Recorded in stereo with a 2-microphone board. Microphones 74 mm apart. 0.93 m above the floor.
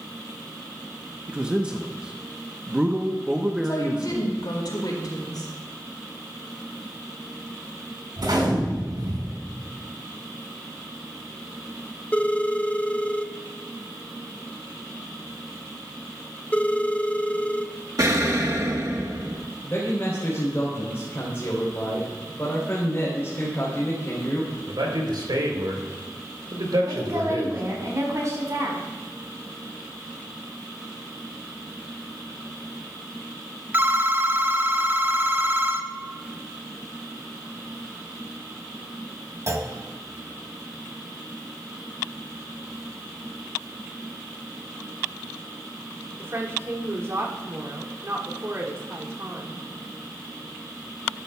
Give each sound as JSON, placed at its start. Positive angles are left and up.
{"t": 1.3, "sound": "a man speaking", "side_deg": -15, "distance_m": 0.8}
{"t": 3.6, "sound": "a woman speaking", "side_deg": 65, "distance_m": 4.0}
{"t": 8.2, "sound": "a gunshot", "side_deg": -75, "distance_m": 4.5}
{"t": 12.1, "sound": "a phone ringing", "side_deg": 20, "distance_m": 0.6}
{"t": 18.0, "sound": "an explosion", "side_deg": -50, "distance_m": 1.5}
{"t": 19.6, "sound": "a man speaking", "side_deg": 35, "distance_m": 3.5}
{"t": 24.7, "sound": "a man speaking", "side_deg": -85, "distance_m": 3.5}
{"t": 26.9, "sound": "a woman speaking", "side_deg": -45, "distance_m": 4.0}
{"t": 33.7, "sound": "a phone ringing", "side_deg": -25, "distance_m": 0.6}
{"t": 39.5, "sound": "a clunk", "side_deg": -40, "distance_m": 1.3}
{"t": 46.2, "sound": "a woman speaking", "side_deg": -40, "distance_m": 2.5}